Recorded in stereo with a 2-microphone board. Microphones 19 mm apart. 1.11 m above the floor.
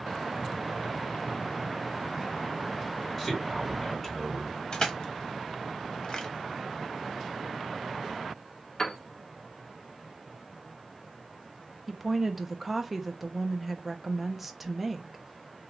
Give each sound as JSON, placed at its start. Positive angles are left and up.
{"t": 3.2, "sound": "a man speaking", "side_deg": 5, "distance_m": 2.5}
{"t": 4.7, "sound": "crushing", "side_deg": 50, "distance_m": 0.9}
{"t": 8.8, "sound": "a piano", "side_deg": 25, "distance_m": 1.0}
{"t": 11.9, "sound": "a woman speaking", "side_deg": -10, "distance_m": 0.7}